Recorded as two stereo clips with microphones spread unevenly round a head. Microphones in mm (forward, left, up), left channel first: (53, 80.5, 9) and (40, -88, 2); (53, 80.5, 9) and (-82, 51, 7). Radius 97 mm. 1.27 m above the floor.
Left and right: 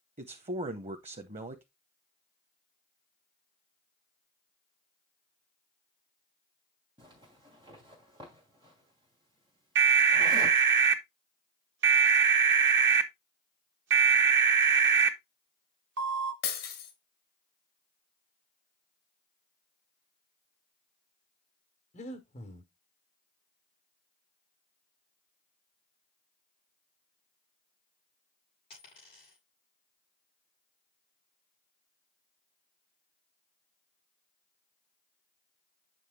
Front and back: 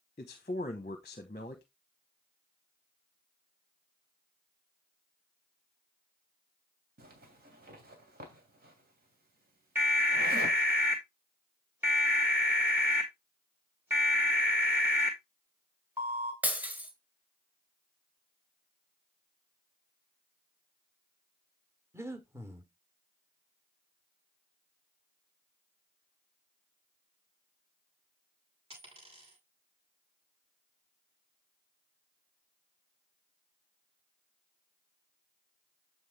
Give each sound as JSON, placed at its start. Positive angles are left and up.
{"t": 0.2, "sound": "a man speaking", "azimuth_deg": -40, "distance_m": 0.8}
{"t": 7.0, "sound": "a zipper", "azimuth_deg": -165, "distance_m": 2.5}
{"t": 9.8, "sound": "an alarm", "azimuth_deg": -85, "distance_m": 1.2}
{"t": 16.4, "sound": "breaking glass", "azimuth_deg": 115, "distance_m": 2.0}
{"t": 21.9, "sound": "breathing", "azimuth_deg": 125, "distance_m": 1.2}
{"t": 28.7, "sound": "a dropped coin", "azimuth_deg": 150, "distance_m": 7.0}